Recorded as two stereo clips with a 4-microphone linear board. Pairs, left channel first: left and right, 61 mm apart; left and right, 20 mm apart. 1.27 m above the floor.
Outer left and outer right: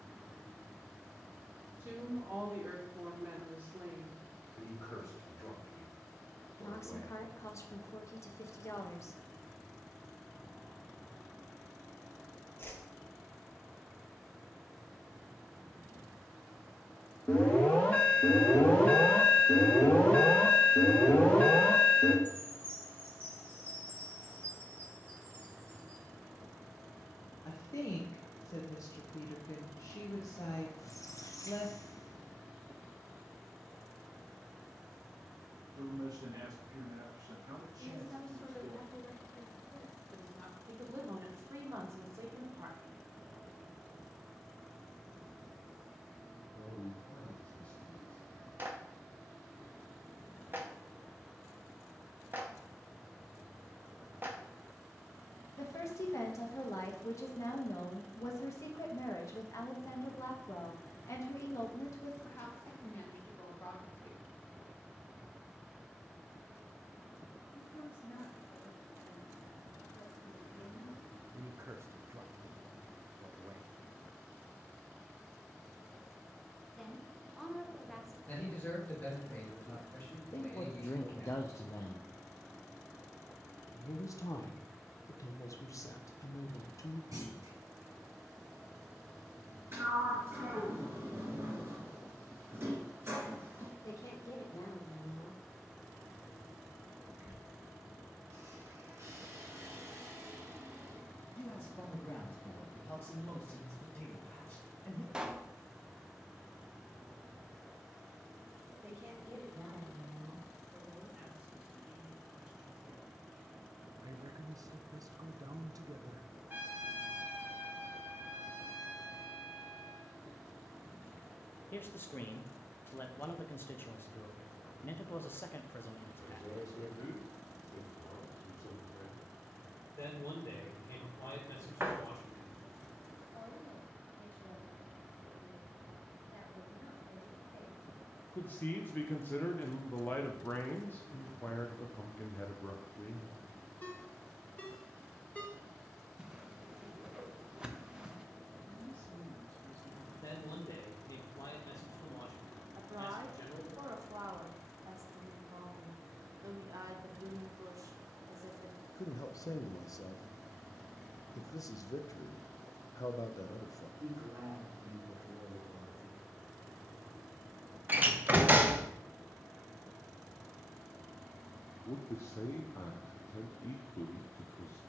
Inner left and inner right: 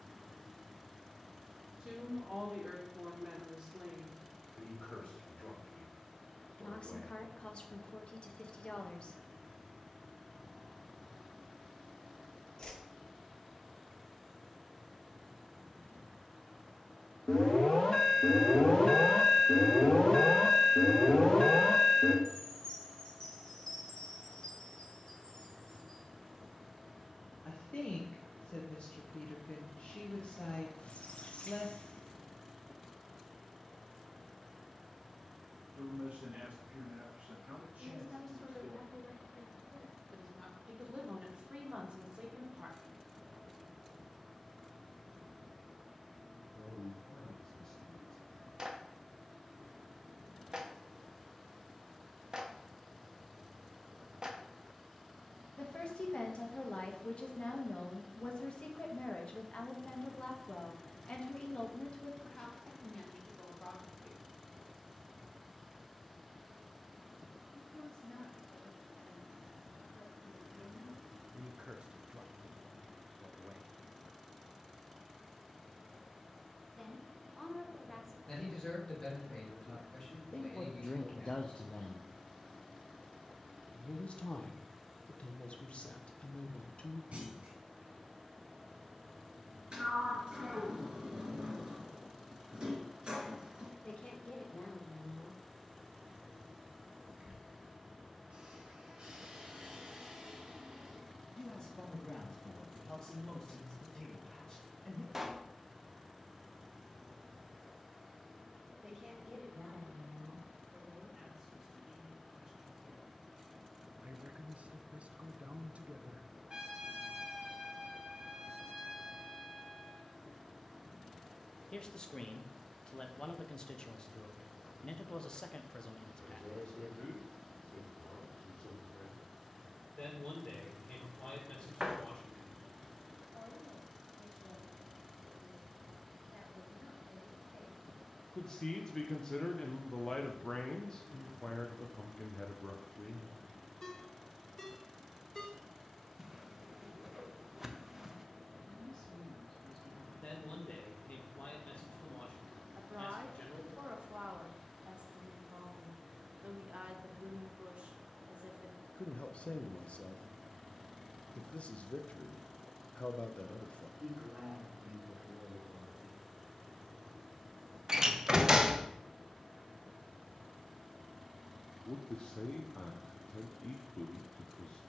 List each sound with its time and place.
1.8 s a woman speaking: 30° right (ahead or behind), 2 m
4.5 s a man speaking: 50° left (ahead or behind), 2 m
6.6 s a woman speaking: 50° left (ahead or behind), 0.8 m
12.6 s a whoosh: 40° left (ahead or behind), 1.0 m
17.3 s an alarm: 25° left (ahead or behind), 1.2 m
22.2 s a chime: 25° left (ahead or behind), 2.5 m
27.4 s a woman speaking: 60° left (ahead or behind), 0.8 m
30.8 s a squeak: 65° left (ahead or behind), 0.6 m
35.8 s a man speaking: 85° right, 0.9 m
37.8 s a woman speaking: 15° left (ahead or behind), 1.2 m
40.7 s a woman speaking: 50° right (ahead or behind), 1.4 m
46.5 s a man speaking: 20° left (ahead or behind), 3 m
48.6 s a clap: 35° right (ahead or behind), 0.9 m
55.6 s a woman speaking: 55° left (ahead or behind), 1.1 m
62.2 s a woman speaking: 40° left (ahead or behind), 2 m
67.5 s a woman speaking: 35° left (ahead or behind), 1.6 m
71.3 s a man speaking: 45° right (ahead or behind), 0.6 m
76.8 s a woman speaking: centre (ahead or behind), 1.1 m
78.3 s a man speaking: 30° left (ahead or behind), 1.5 m
80.3 s a man speaking: 50° left (ahead or behind), 0.6 m
83.7 s a man speaking: 60° left (ahead or behind), 0.8 m
87.1 s a clunk: 75° right (ahead or behind), 1.6 m
89.7 s a sliding door: 40° right (ahead or behind), 2.5 m
93.8 s a woman speaking: 70° left (ahead or behind), 1.5 m
97.2 s a squeak: 45° right (ahead or behind), 1.4 m
101.3 s a man speaking: 30° left (ahead or behind), 2.5 m
105.1 s a pop: 15° right (ahead or behind), 0.6 m
108.8 s a woman speaking: 20° right (ahead or behind), 2.5 m
110.7 s a man speaking: 15° right (ahead or behind), 2.5 m
114.0 s a woman speaking: 75° right (ahead or behind), 0.5 m
116.5 s a trumpet: 30° right (ahead or behind), 1.0 m
121.7 s a man speaking: 40° left (ahead or behind), 0.7 m
126.2 s a man speaking: 55° left (ahead or behind), 1.5 m
130.0 s a man speaking: 50° left (ahead or behind), 2 m
131.8 s a door slam: 40° right (ahead or behind), 1.0 m
133.3 s a woman speaking: 25° left (ahead or behind), 2.5 m
138.3 s a man speaking: 30° left (ahead or behind), 0.6 m
143.8 s a ringtone: 25° left (ahead or behind), 1.0 m
146.2 s a whoosh: 15° right (ahead or behind), 0.6 m
148.7 s a woman speaking: 25° left (ahead or behind), 2.5 m
150.2 s a man speaking: 70° left (ahead or behind), 1.1 m
152.8 s a woman speaking: 65° right (ahead or behind), 0.9 m
158.8 s a man speaking: 70° left (ahead or behind), 0.5 m
164.0 s a man speaking: 55° right (ahead or behind), 1.6 m
167.9 s a door slam: 30° right (ahead or behind), 0.5 m
171.8 s a man speaking: 50° left (ahead or behind), 0.6 m